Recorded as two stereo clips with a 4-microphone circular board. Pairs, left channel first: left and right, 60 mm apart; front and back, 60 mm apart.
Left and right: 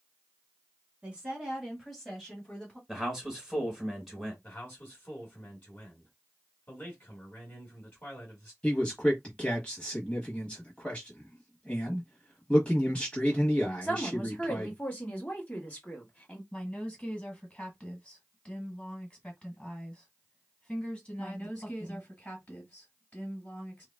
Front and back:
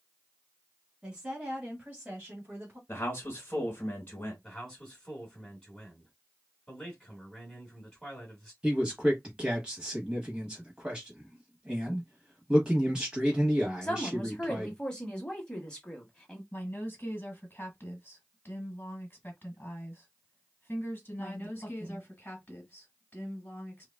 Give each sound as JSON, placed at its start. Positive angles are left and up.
{"t": 1.0, "sound": "a woman speaking", "azimuth_deg": -120, "distance_m": 1.4}
{"t": 2.9, "sound": "a man speaking", "azimuth_deg": 5, "distance_m": 1.1}
{"t": 4.4, "sound": "a man speaking", "azimuth_deg": 70, "distance_m": 1.6}
{"t": 8.6, "sound": "a man speaking", "azimuth_deg": 130, "distance_m": 1.0}
{"t": 13.8, "sound": "a woman speaking", "azimuth_deg": 60, "distance_m": 1.1}
{"t": 16.5, "sound": "a woman speaking", "azimuth_deg": 30, "distance_m": 1.7}
{"t": 21.2, "sound": "a woman speaking", "azimuth_deg": 45, "distance_m": 1.8}